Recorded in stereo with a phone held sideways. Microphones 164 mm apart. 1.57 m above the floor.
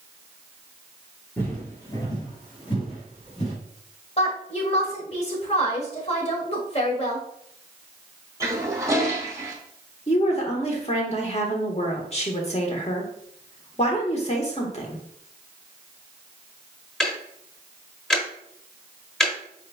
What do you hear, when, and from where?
1.4 s footsteps: 15° left (ahead or behind), 2 m; by 3.5 s 45° left (ahead or behind), 2.5 m
4.2 s a woman speaking: 40° left (ahead or behind), 1.6 m
8.4 s a toilet flushing: 20° right (ahead or behind), 0.9 m
10.1 s a woman speaking: 40° left (ahead or behind), 1.2 m
17.0 s ticking: centre (ahead or behind), 1.2 m